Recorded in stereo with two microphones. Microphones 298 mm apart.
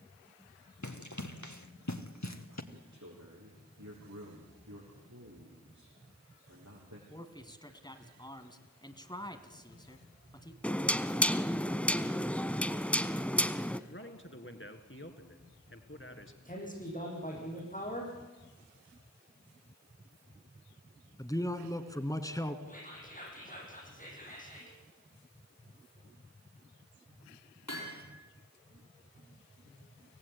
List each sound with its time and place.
0.8 s running footsteps: 85° left, 2.5 m; by 2.6 s 60° left (ahead or behind), 1.9 m
2.7 s a man speaking: 75° right (ahead or behind), 6.5 m
7.1 s a man speaking: 15° left (ahead or behind), 1.6 m
10.6 s knocking: 5° left (ahead or behind), 0.7 m
13.9 s a man speaking: 45° left (ahead or behind), 2 m
16.4 s a man speaking: 25° left (ahead or behind), 7.5 m
21.2 s a man speaking: 10° left (ahead or behind), 1.4 m
22.7 s whispering: 30° left (ahead or behind), 8 m
27.7 s hammering: 70° left (ahead or behind), 4 m